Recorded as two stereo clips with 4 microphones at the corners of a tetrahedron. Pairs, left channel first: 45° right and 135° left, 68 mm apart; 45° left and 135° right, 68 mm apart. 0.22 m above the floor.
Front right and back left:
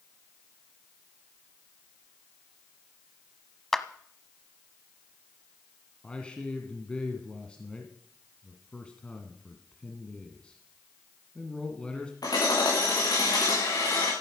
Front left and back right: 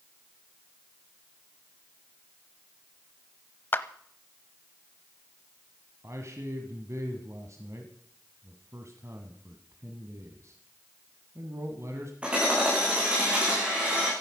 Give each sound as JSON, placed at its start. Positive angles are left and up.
{"t": 3.7, "sound": "a clap", "azimuth_deg": 35, "distance_m": 0.9}
{"t": 6.0, "sound": "a man speaking", "azimuth_deg": -115, "distance_m": 2.0}
{"t": 12.2, "sound": "hammering", "azimuth_deg": -60, "distance_m": 8.0}